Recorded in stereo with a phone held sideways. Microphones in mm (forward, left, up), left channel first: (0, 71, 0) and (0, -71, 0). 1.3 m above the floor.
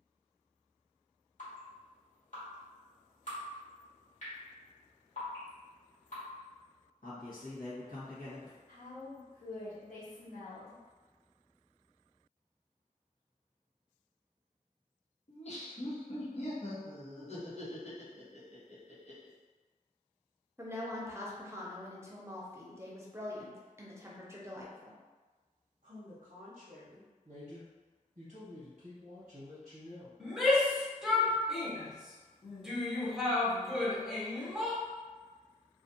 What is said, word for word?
Obviously, they would come together. How good they smelled. From now on, past Prahana went into Amalfi. The day was brilliant, and the temperature delightful. On the contrary. Major, you told me to keep watch and let you know. Mister Penis, do you have good aim?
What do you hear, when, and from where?
1.4 s dripping: 60° left (ahead or behind), 1.5 m
7.0 s a man speaking: 80° left, 1.5 m
8.7 s a woman speaking: 75° left (ahead or behind), 0.7 m
15.3 s laughter: 50° left (ahead or behind), 1.1 m
20.6 s a woman speaking: 20° right (ahead or behind), 0.6 m
25.8 s a woman speaking: 60° right (ahead or behind), 0.6 m
27.2 s a man speaking: 70° right (ahead or behind), 0.9 m
30.2 s a shout: 5° right (ahead or behind), 0.9 m